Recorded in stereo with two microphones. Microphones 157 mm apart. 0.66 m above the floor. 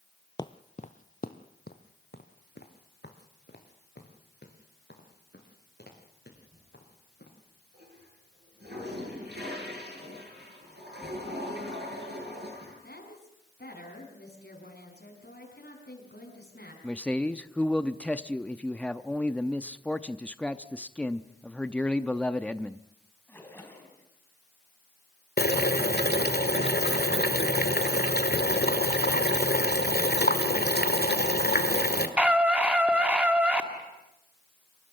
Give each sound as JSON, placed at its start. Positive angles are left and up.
{"t": 0.4, "sound": "footsteps", "side_deg": 25, "distance_m": 0.7}
{"t": 6.3, "sound": "a toilet flushing", "side_deg": -85, "distance_m": 9.0}
{"t": 12.8, "sound": "a woman speaking", "side_deg": 80, "distance_m": 5.5}
{"t": 16.8, "sound": "a man speaking", "side_deg": 10, "distance_m": 0.7}
{"t": 23.3, "sound": "a splash", "side_deg": 10, "distance_m": 3.5}
{"t": 25.4, "sound": "boiling", "side_deg": 70, "distance_m": 1.6}
{"t": 32.2, "sound": "a scream", "side_deg": -5, "distance_m": 1.8}